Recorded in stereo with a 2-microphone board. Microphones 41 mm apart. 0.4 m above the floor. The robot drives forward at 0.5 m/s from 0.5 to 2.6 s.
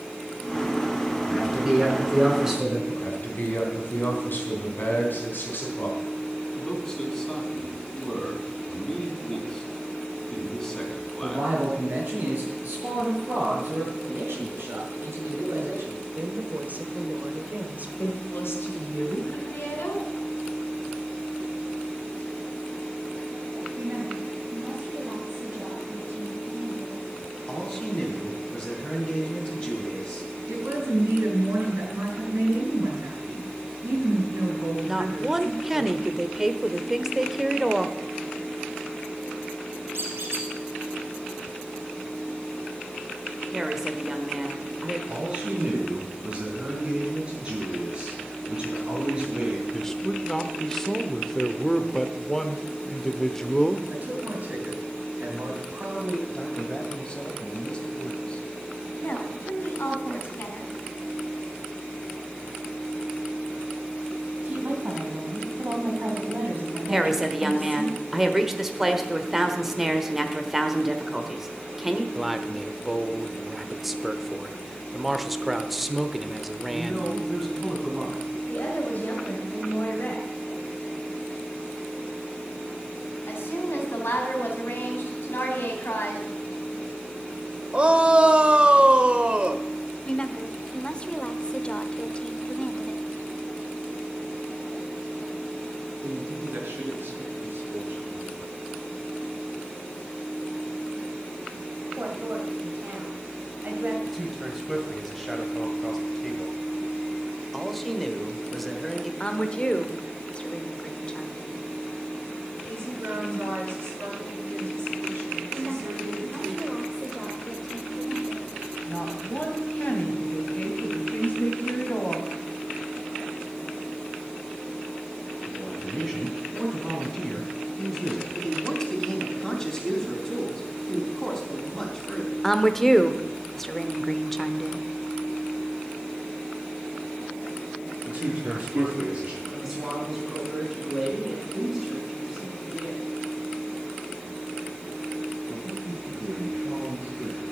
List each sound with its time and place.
1.2 s a man speaking: 15° right (ahead or behind), 6 m
2.9 s a man speaking: 50° left (ahead or behind), 4 m
6.5 s a man speaking: 10° left (ahead or behind), 3.5 m
11.2 s a man speaking: 50° right (ahead or behind), 7 m
14.0 s a man speaking: 75° right (ahead or behind), 6 m
16.1 s a woman speaking: 45° right (ahead or behind), 1.7 m
18.0 s a woman speaking: 75° left (ahead or behind), 4 m
23.8 s a woman speaking: 60° right (ahead or behind), 8 m
27.5 s a man speaking: 30° left (ahead or behind), 2.5 m
30.5 s a woman speaking: 75° right (ahead or behind), 6 m
34.9 s a woman speaking: 10° right (ahead or behind), 0.9 m
39.9 s a squeak: 70° right (ahead or behind), 2.5 m
43.5 s a woman speaking: 15° right (ahead or behind), 1.2 m
45.1 s a man speaking: 30° right (ahead or behind), 7.5 m
49.7 s a man speaking: 10° left (ahead or behind), 0.9 m
53.9 s a man speaking: 45° right (ahead or behind), 3.5 m
56.3 s a man speaking: 25° left (ahead or behind), 2.5 m
59.0 s a woman speaking: 65° left (ahead or behind), 3.5 m
64.5 s a woman speaking: 50° right (ahead or behind), 3.5 m
66.9 s a woman speaking: 10° right (ahead or behind), 1.3 m
72.2 s a man speaking: 5° right (ahead or behind), 0.9 m
76.7 s a man speaking: 5° right (ahead or behind), 3.5 m
78.5 s a woman speaking: 50° left (ahead or behind), 2.5 m
83.3 s a woman speaking: 65° left (ahead or behind), 3.5 m
87.7 s a shout: 30° right (ahead or behind), 1.0 m
90.0 s a woman speaking: 25° left (ahead or behind), 0.9 m
96.0 s a man speaking: 65° right (ahead or behind), 4 m
102.0 s a woman speaking: 50° right (ahead or behind), 2 m
104.0 s a man speaking: 5° left (ahead or behind), 1.6 m
107.5 s a man speaking: centre (ahead or behind), 1.2 m
109.2 s a woman speaking: 25° left (ahead or behind), 1.3 m
112.7 s a woman speaking: 75° right (ahead or behind), 6 m
115.5 s a woman speaking: 5° left (ahead or behind), 1.3 m
118.9 s a woman speaking: 40° left (ahead or behind), 2.5 m
125.5 s a man speaking: 5° right (ahead or behind), 3 m
128.3 s a man speaking: 15° left (ahead or behind), 3.5 m
132.4 s a woman speaking: 10° left (ahead or behind), 0.8 m
138.1 s a man speaking: 40° right (ahead or behind), 7.5 m
139.4 s a man speaking: 10° right (ahead or behind), 4 m
145.5 s a man speaking: 75° right (ahead or behind), 4.5 m